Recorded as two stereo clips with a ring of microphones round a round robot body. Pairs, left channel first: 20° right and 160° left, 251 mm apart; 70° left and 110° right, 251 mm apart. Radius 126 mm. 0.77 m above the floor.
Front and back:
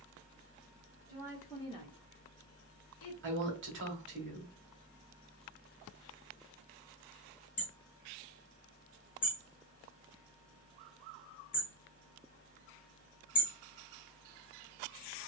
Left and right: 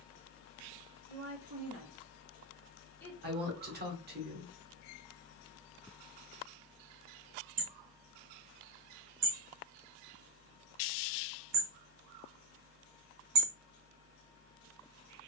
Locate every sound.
1.1 s a woman speaking: 110° right, 1.6 m; by 3.1 s 10° right, 1.6 m
3.2 s a woman speaking: 160° right, 1.5 m
7.6 s hammering: 80° right, 1.4 m